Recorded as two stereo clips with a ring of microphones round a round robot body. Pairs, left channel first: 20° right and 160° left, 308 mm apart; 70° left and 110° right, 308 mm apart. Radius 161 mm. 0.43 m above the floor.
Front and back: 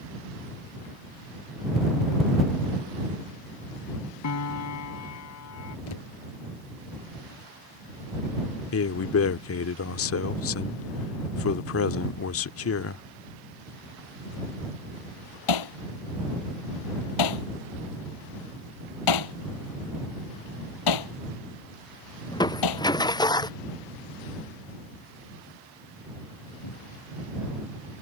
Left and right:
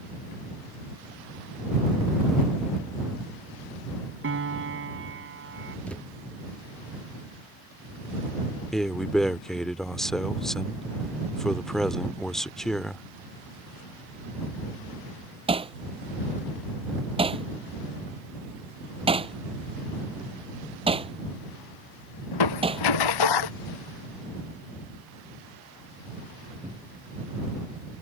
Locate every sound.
4.2 s a piano: 60° right
5.9 s a thud: 20° right
8.7 s a man speaking: 20° right
15.5 s hammering: 40° right
22.3 s crushing: 55° left
26.6 s a cupboard door: 25° right